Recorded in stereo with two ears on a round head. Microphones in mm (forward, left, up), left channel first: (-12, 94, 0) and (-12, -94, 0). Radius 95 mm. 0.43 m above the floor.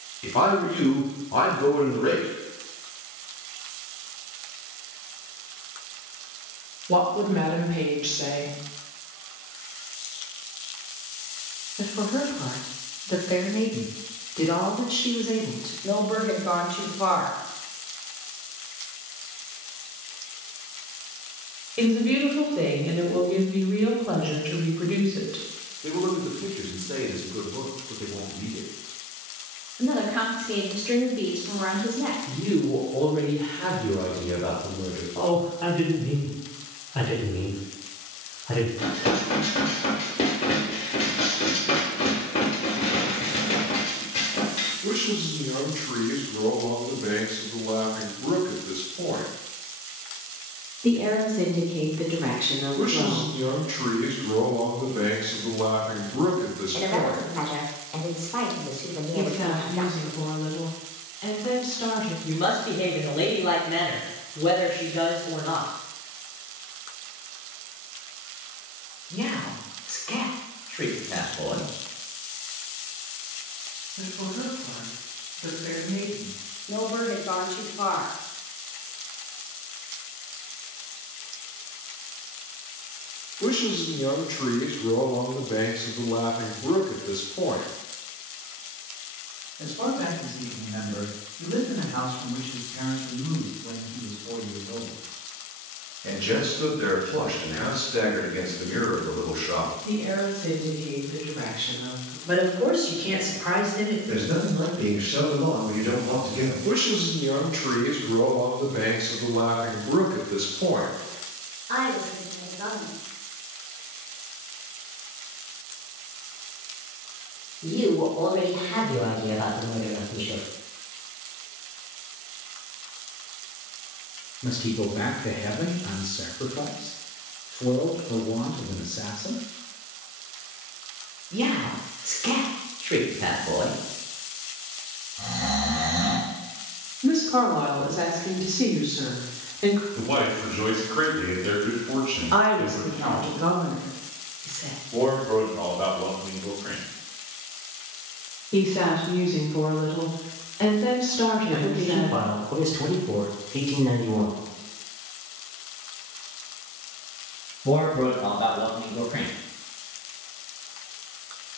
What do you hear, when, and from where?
0.2 s a man speaking: 25° left (ahead or behind), 1.0 m
6.9 s a woman speaking: 35° right (ahead or behind), 1.0 m
11.8 s a woman speaking: 20° left (ahead or behind), 0.8 m
15.8 s a woman speaking: 5° left (ahead or behind), 1.0 m
21.8 s a woman speaking: 5° right (ahead or behind), 1.5 m
25.8 s a man speaking: 25° right (ahead or behind), 1.0 m
29.8 s a woman speaking: 5° right (ahead or behind), 0.8 m
32.3 s a woman speaking: 5° left (ahead or behind), 1.0 m
35.1 s a man speaking: 10° left (ahead or behind), 1.3 m
38.8 s dishes clattering: 30° left (ahead or behind), 0.7 m
44.8 s a man speaking: 45° right (ahead or behind), 1.3 m
50.8 s a woman speaking: 10° right (ahead or behind), 0.8 m
52.8 s a man speaking: 30° right (ahead or behind), 1.4 m
56.7 s a woman speaking: centre (ahead or behind), 1.4 m
59.1 s a woman speaking: 25° left (ahead or behind), 1.4 m
62.2 s a woman speaking: 25° left (ahead or behind), 1.3 m
69.1 s a man speaking: 5° left (ahead or behind), 1.4 m
74.0 s a woman speaking: 50° right (ahead or behind), 1.9 m
76.7 s a woman speaking: 25° left (ahead or behind), 0.8 m
83.4 s a man speaking: 20° left (ahead or behind), 0.7 m
89.6 s a man speaking: 50° right (ahead or behind), 2.5 m
96.0 s a man speaking: 65° right (ahead or behind), 2.0 m
99.8 s a woman speaking: 45° right (ahead or behind), 1.7 m
102.3 s a woman speaking: 5° right (ahead or behind), 1.7 m
104.1 s a man speaking: 25° right (ahead or behind), 1.9 m
106.6 s a man speaking: 45° right (ahead or behind), 1.2 m
111.7 s a woman speaking: 35° right (ahead or behind), 1.4 m
117.6 s a woman speaking: 15° left (ahead or behind), 1.1 m
124.4 s a man speaking: 20° left (ahead or behind), 0.7 m
131.3 s a man speaking: 35° right (ahead or behind), 1.0 m
135.2 s snoring: 15° right (ahead or behind), 1.8 m
137.0 s a woman speaking: 15° right (ahead or behind), 1.2 m
139.9 s a man speaking: 30° right (ahead or behind), 2 m
142.3 s a woman speaking: 50° right (ahead or behind), 1.1 m
144.9 s a man speaking: 15° right (ahead or behind), 2.0 m
148.5 s a woman speaking: 15° left (ahead or behind), 0.9 m
151.5 s a man speaking: 15° right (ahead or behind), 0.9 m
157.7 s a man speaking: 25° left (ahead or behind), 2 m